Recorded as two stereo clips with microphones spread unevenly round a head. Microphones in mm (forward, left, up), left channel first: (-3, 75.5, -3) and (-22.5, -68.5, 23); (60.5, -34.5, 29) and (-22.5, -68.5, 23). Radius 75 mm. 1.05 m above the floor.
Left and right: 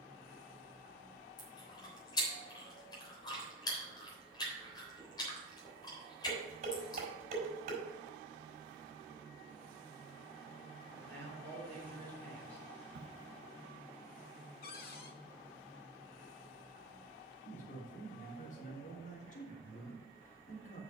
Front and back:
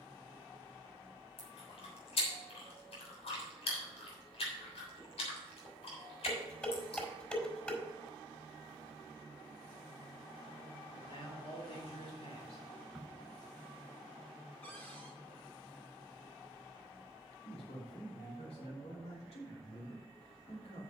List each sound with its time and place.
1.4 s chewing: 15° left, 3.5 m
6.2 s dishes clattering: 50° right, 5 m
10.9 s a man speaking: straight ahead, 2.5 m
12.9 s a crack: 75° right, 1.2 m
14.6 s a cupboard door: 95° left, 0.9 m
17.4 s a man speaking: 45° left, 3 m